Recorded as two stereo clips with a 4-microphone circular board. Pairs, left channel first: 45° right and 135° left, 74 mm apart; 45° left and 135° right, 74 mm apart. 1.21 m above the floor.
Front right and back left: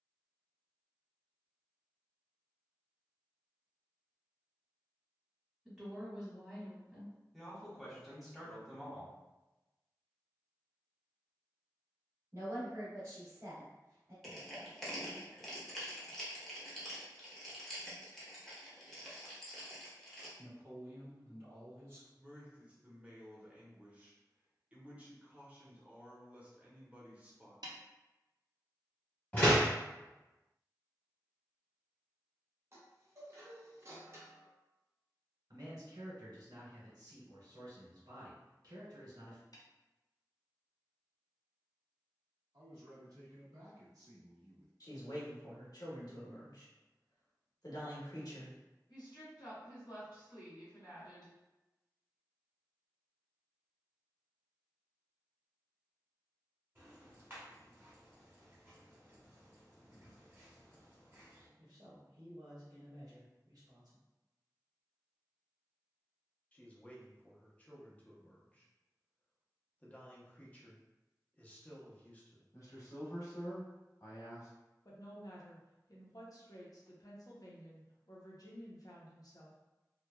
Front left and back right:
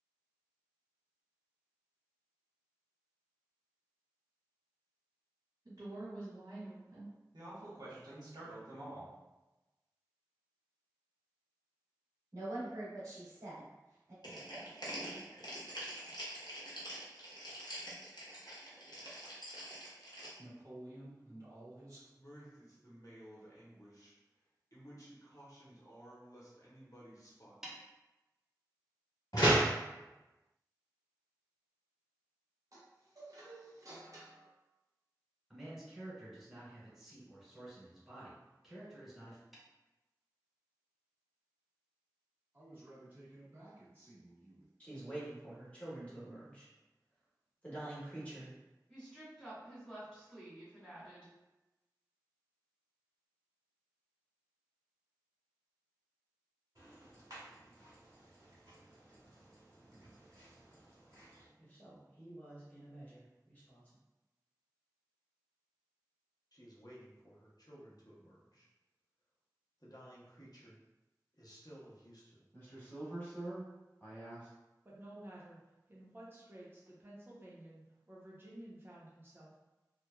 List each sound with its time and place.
5.7 s a woman speaking: 150° right, 1.5 m
7.3 s a man speaking: 135° right, 1.2 m
12.3 s a woman speaking: 175° right, 1.3 m
14.2 s crushing: 40° left, 0.8 m
20.4 s a man speaking: 175° right, 1.3 m
22.2 s a man speaking: 65° left, 0.8 m
27.6 s a snare drum: 140° left, 0.5 m
29.3 s a door slam: 20° left, 1.3 m
32.7 s a chime: 170° right, 0.8 m
35.5 s a man speaking: 145° left, 1.6 m
39.5 s a snare drum: 45° right, 0.5 m
42.5 s a man speaking: 165° left, 1.1 m
44.8 s a man speaking: 25° right, 1.1 m
48.9 s a woman speaking: 45° right, 1.3 m
56.8 s ticking: 160° right, 1.5 m
61.6 s a man speaking: 115° left, 0.9 m
66.5 s a man speaking: 25° left, 0.7 m
72.5 s a man speaking: 10° right, 1.2 m
74.8 s a woman speaking: 75° right, 0.7 m